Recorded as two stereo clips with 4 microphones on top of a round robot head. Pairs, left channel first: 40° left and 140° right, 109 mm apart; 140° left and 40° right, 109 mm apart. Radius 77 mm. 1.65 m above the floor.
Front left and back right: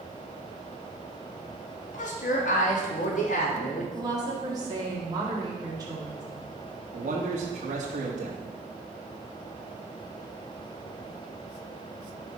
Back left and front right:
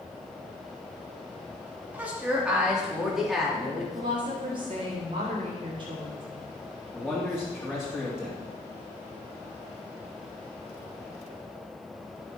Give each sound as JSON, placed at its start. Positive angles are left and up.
{"t": 1.9, "sound": "a woman speaking", "azimuth_deg": 40, "distance_m": 3.5}
{"t": 4.0, "sound": "a woman speaking", "azimuth_deg": -85, "distance_m": 4.5}
{"t": 6.9, "sound": "a man speaking", "azimuth_deg": -125, "distance_m": 3.5}